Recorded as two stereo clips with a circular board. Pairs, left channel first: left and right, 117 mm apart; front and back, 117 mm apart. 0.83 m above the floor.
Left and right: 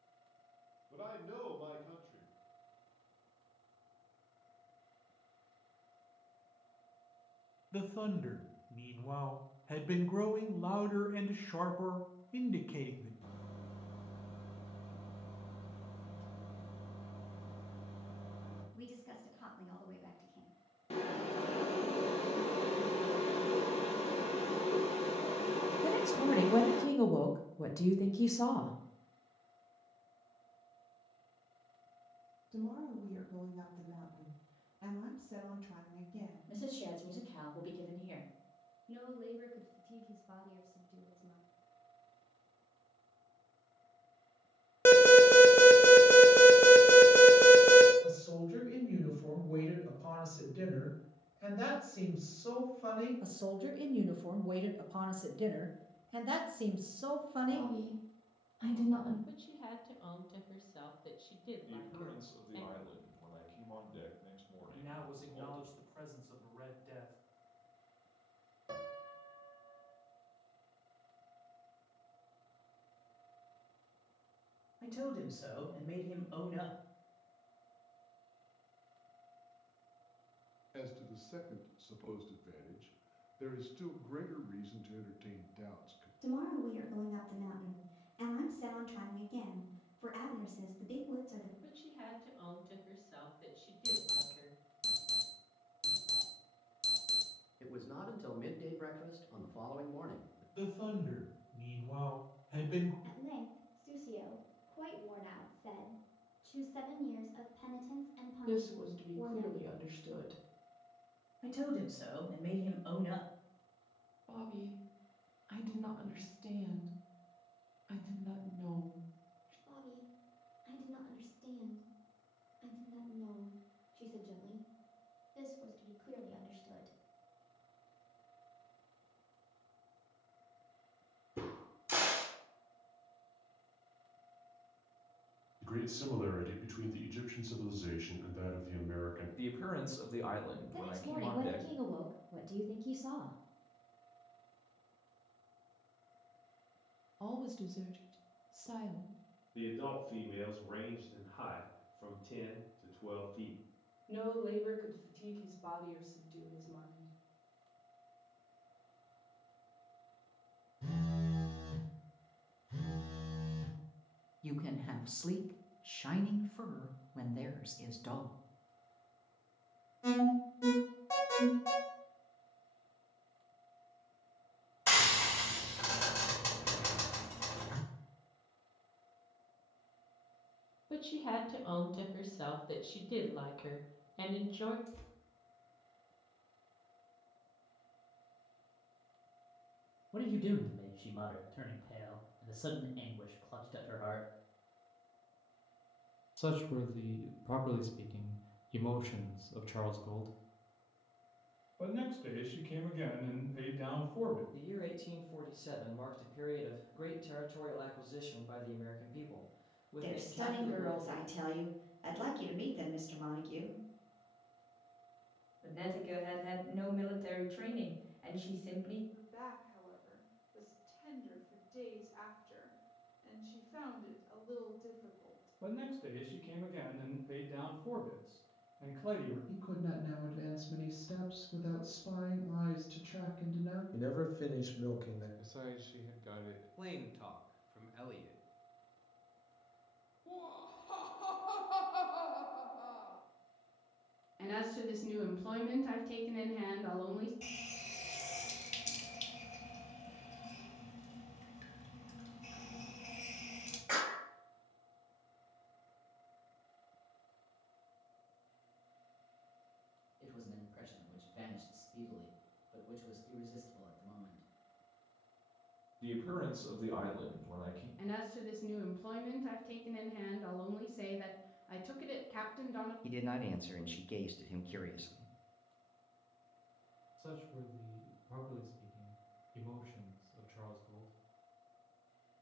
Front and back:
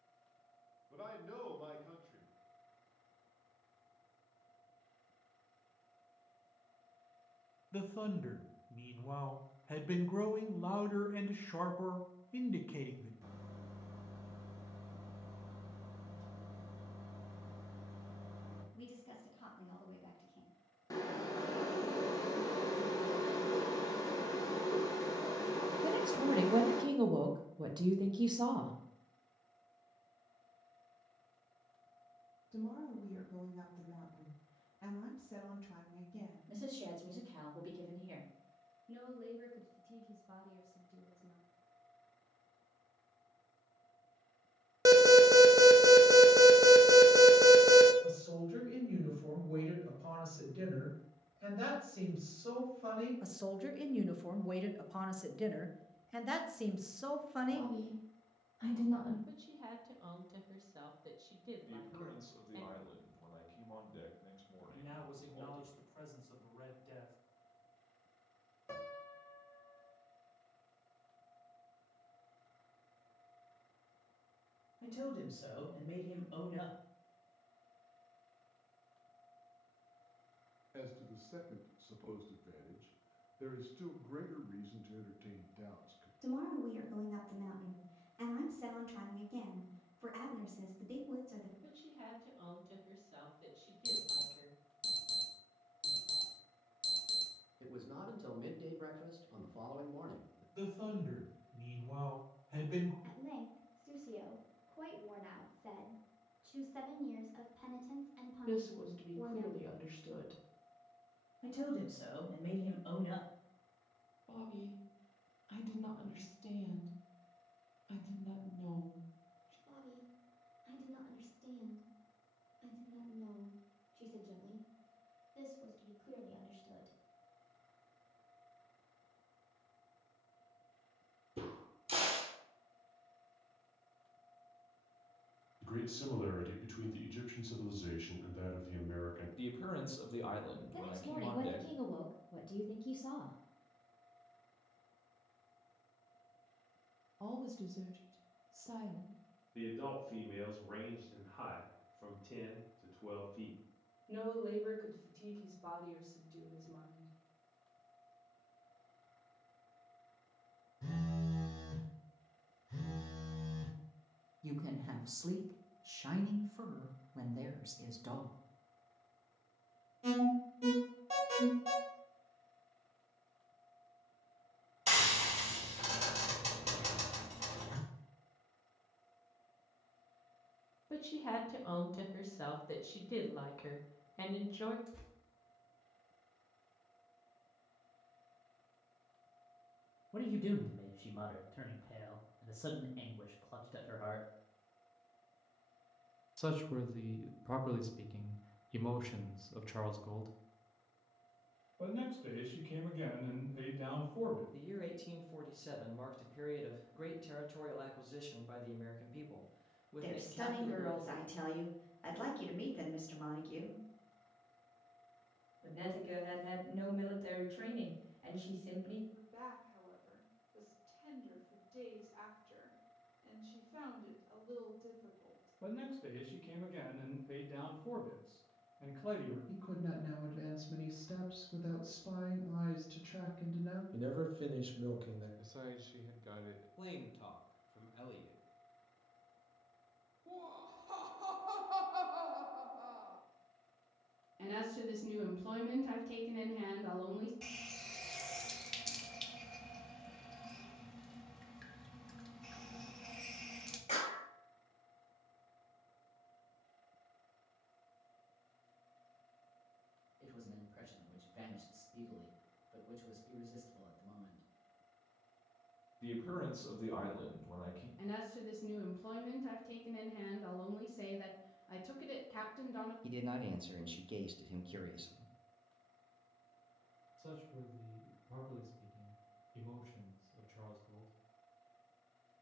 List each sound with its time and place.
0.9 s a man speaking: 100° right, 1.2 m
7.7 s a man speaking: 45° left, 0.5 m
13.2 s a microwave: 115° left, 0.9 m
18.7 s a woman speaking: 30° left, 1.8 m
20.9 s boiling: 60° left, 0.6 m
25.8 s a woman speaking: 145° left, 0.6 m
32.5 s a woman speaking: 65° right, 1.0 m
36.5 s a woman speaking: 125° left, 1.8 m
38.9 s a woman speaking: 135° right, 0.8 m
44.9 s an alarm: 145° left, 0.5 m
48.0 s a woman speaking: 150° left, 2.5 m
53.2 s a woman speaking: 95° right, 0.6 m
57.5 s a woman speaking: 60° left, 1.7 m
59.3 s a woman speaking: 130° left, 0.7 m
61.6 s a man speaking: 55° left, 1.0 m
64.7 s a man speaking: 20° right, 1.9 m
68.7 s a piano: 60° right, 0.5 m
74.8 s a man speaking: 10° left, 1.0 m
80.7 s a man speaking: 170° right, 0.8 m
86.2 s a woman speaking: 115° left, 2.5 m
91.6 s a woman speaking: 170° left, 2.5 m
93.8 s an alarm: 10° left, 0.5 m
97.6 s a man speaking: 160° left, 0.9 m
100.5 s a man speaking: 125° left, 2.5 m
103.0 s a woman speaking: 100° left, 1.2 m
108.5 s a woman speaking: 75° right, 1.2 m
111.4 s a man speaking: 15° right, 1.5 m
114.3 s a woman speaking: 15° right, 1.0 m
119.7 s a woman speaking: 165° left, 2.5 m
125.3 s a woman speaking: 5° left, 2 m
131.4 s a crack: 160° right, 0.7 m
135.6 s a man speaking: 30° right, 1.5 m
139.4 s a man speaking: 25° left, 0.8 m
140.7 s a woman speaking: 40° right, 0.6 m
147.2 s a woman speaking: 165° right, 0.5 m
149.6 s a man speaking: 80° left, 1.0 m
154.1 s a woman speaking: 125° left, 2.5 m
160.8 s a phone buzzing: 60° right, 1.6 m
164.4 s a woman speaking: 160° left, 0.7 m
170.0 s an alarm: 155° left, 1.2 m
174.9 s frying: 160° left, 2.5 m
180.9 s a woman speaking: 60° left, 0.8 m
184.9 s tearing paper: 95° left, 1.1 m
190.1 s a man speaking: 55° left, 0.6 m
196.4 s a man speaking: 85° left, 0.5 m
201.8 s a man speaking: 175° left, 2.5 m
204.5 s a man speaking: 85° left, 0.7 m
210.0 s a woman speaking: 75° right, 1.5 m
215.6 s a woman speaking: 175° right, 2.5 m
219.1 s a woman speaking: 150° left, 2.5 m
225.6 s a man speaking: 70° right, 1.0 m
229.5 s a woman speaking: 75° left, 1.0 m
233.9 s a man speaking: 145° left, 0.7 m
235.4 s a man speaking: 135° right, 0.5 m
236.8 s a man speaking: 10° right, 0.6 m
240.3 s laughter: 130° left, 0.6 m
244.4 s a woman speaking: 175° right, 1.0 m
247.4 s a running tap: 85° left, 0.5 m
253.9 s a clap: 10° right, 2 m
260.2 s a man speaking: 115° left, 2.5 m
266.0 s a man speaking: 65° right, 0.9 m
268.0 s a woman speaking: 25° left, 0.7 m
273.0 s a man speaking: 160° left, 0.5 m
277.2 s a man speaking: 165° right, 2.0 m